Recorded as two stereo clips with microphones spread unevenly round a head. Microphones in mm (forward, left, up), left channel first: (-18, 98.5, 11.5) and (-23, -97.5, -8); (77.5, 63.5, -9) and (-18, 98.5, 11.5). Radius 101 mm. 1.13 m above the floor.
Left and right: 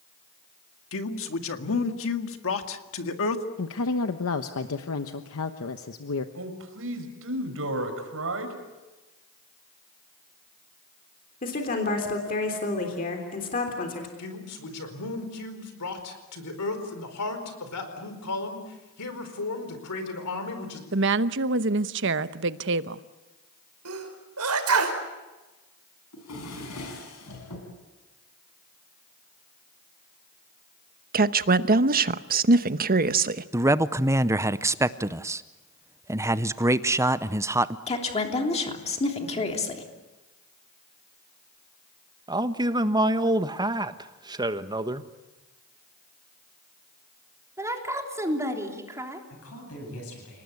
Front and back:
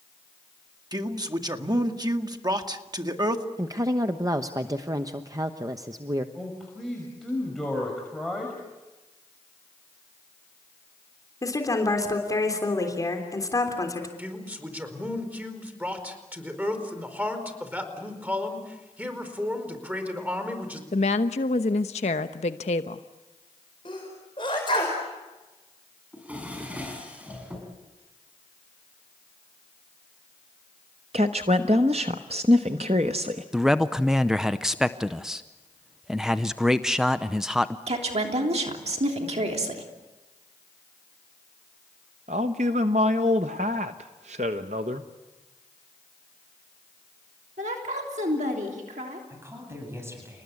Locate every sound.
0.9 s a man speaking: 110° left, 2 m
3.6 s a woman speaking: 100° left, 1.1 m
6.3 s a man speaking: 110° right, 5.5 m
11.4 s a woman speaking: 35° left, 3.5 m
14.2 s a man speaking: 85° left, 4.5 m
20.9 s a woman speaking: 55° right, 0.9 m
23.9 s a sneeze: 85° right, 5 m
26.1 s a drawer: 85° left, 6.5 m
31.1 s a woman speaking: 140° right, 0.9 m
33.5 s a man speaking: 90° right, 0.6 m
37.9 s a woman speaking: 150° left, 3.5 m
42.3 s a man speaking: 160° right, 1.3 m
47.6 s a woman speaking: 170° right, 3.5 m
49.3 s a woman speaking: 95° left, 8.5 m